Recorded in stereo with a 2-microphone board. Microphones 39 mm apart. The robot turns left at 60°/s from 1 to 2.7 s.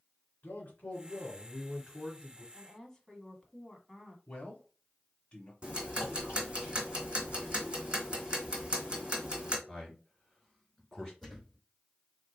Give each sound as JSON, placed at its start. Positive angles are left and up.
{"t": 0.4, "sound": "a man speaking", "azimuth_deg": 85, "distance_m": 2.5}
{"t": 2.5, "sound": "a woman speaking", "side_deg": 10, "distance_m": 1.3}
{"t": 4.3, "sound": "a man speaking", "side_deg": 20, "distance_m": 1.1}
{"t": 5.6, "sound": "ticking", "side_deg": -25, "distance_m": 2.5}
{"t": 9.7, "sound": "a man speaking", "side_deg": 10, "distance_m": 3.0}
{"t": 11.2, "sound": "a thud", "side_deg": 5, "distance_m": 2.5}